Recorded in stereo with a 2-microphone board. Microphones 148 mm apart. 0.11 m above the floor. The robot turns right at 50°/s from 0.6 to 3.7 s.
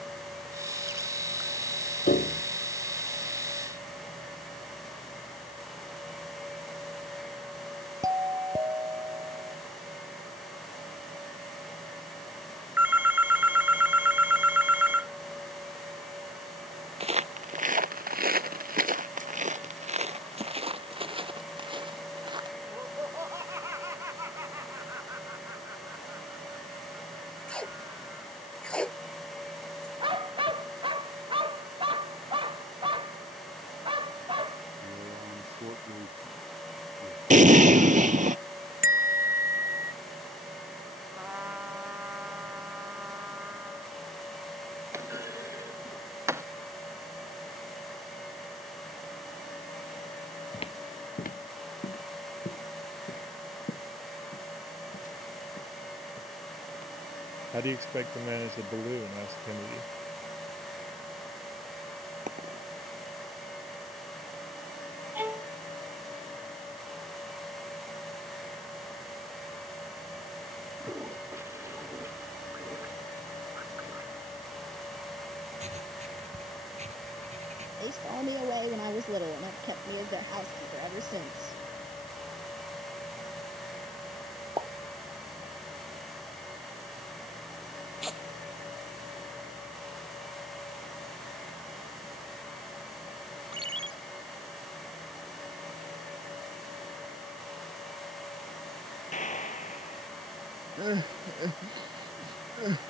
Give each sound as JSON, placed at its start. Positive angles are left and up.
{"t": 2.1, "sound": "a piano", "side_deg": 70}
{"t": 8.0, "sound": "a doorbell", "side_deg": -25}
{"t": 12.8, "sound": "a phone ringing", "side_deg": -15}
{"t": 17.0, "sound": "footsteps", "side_deg": -45}
{"t": 22.6, "sound": "laughter", "side_deg": -20}
{"t": 27.5, "sound": "tape being pulled", "side_deg": 5}
{"t": 30.0, "sound": "a dog barking", "side_deg": -35}
{"t": 34.8, "sound": "a man speaking", "side_deg": -45}
{"t": 37.3, "sound": "an explosion", "side_deg": -60}
{"t": 38.8, "sound": "a bell", "side_deg": 75}
{"t": 41.2, "sound": "a trumpet", "side_deg": -10}
{"t": 44.9, "sound": "a clunk", "side_deg": -20}
{"t": 50.5, "sound": "footsteps", "side_deg": 35}
{"t": 57.5, "sound": "a man speaking", "side_deg": -20}
{"t": 62.3, "sound": "a dropped coin", "side_deg": -55}
{"t": 65.2, "sound": "a violin", "side_deg": -15}
{"t": 70.8, "sound": "a toilet flushing", "side_deg": -20}
{"t": 75.6, "sound": "writing", "side_deg": -50}
{"t": 77.8, "sound": "a man speaking", "side_deg": -25}
{"t": 84.6, "sound": "a pop", "side_deg": -35}
{"t": 88.0, "sound": "tearing paper", "side_deg": 0}
{"t": 93.5, "sound": "a ringtone", "side_deg": -40}
{"t": 99.1, "sound": "a gunshot", "side_deg": 60}
{"t": 100.8, "sound": "crying", "side_deg": -30}